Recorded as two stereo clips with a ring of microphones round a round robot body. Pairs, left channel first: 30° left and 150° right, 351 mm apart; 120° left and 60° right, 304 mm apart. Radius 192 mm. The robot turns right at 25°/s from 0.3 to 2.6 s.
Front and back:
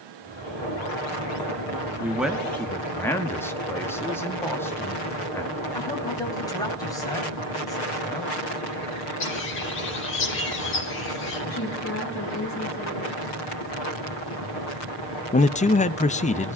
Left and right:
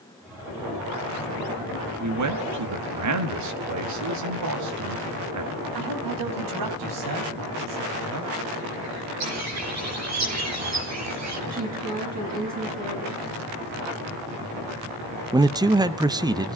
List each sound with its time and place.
2.0 s a man speaking: 70° right, 1.8 m; by 5.6 s 55° right, 1.8 m
5.8 s a man speaking: 50° right, 5 m
9.2 s a bird: 25° right, 4.5 m
11.5 s a woman speaking: 25° right, 9.5 m
15.3 s a man speaking: 5° right, 0.7 m